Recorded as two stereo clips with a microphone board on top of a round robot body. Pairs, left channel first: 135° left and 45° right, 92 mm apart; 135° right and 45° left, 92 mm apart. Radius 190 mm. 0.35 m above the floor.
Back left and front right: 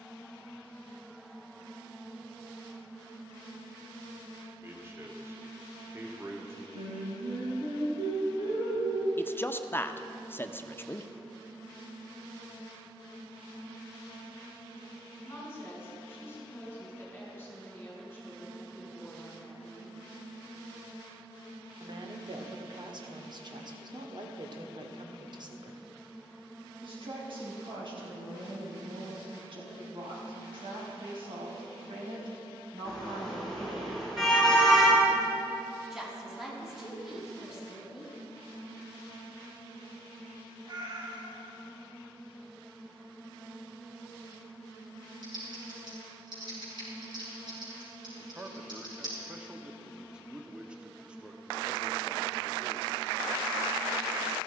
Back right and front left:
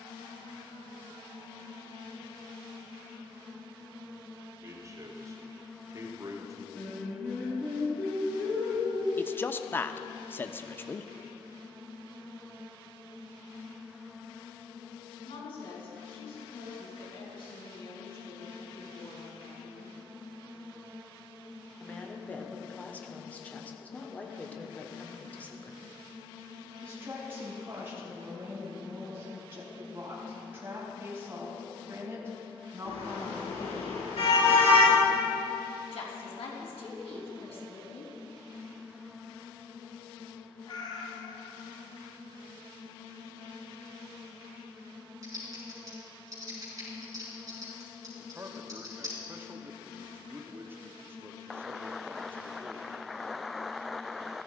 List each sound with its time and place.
4.6 s a man speaking: 10° left, 2.0 m
6.7 s singing: 65° right, 4.5 m
9.2 s a man speaking: straight behind, 0.9 m
15.2 s a woman speaking: 155° right, 6 m
21.8 s a woman speaking: 65° right, 2.0 m
26.8 s a woman speaking: 20° right, 4.5 m
32.9 s a car horn: 135° right, 4 m
35.9 s a woman speaking: 130° right, 3.5 m
40.7 s a cat meowing: 90° right, 2 m
45.2 s typing on a keyboard: 10° right, 5.5 m
48.2 s a man speaking: 20° left, 1.3 m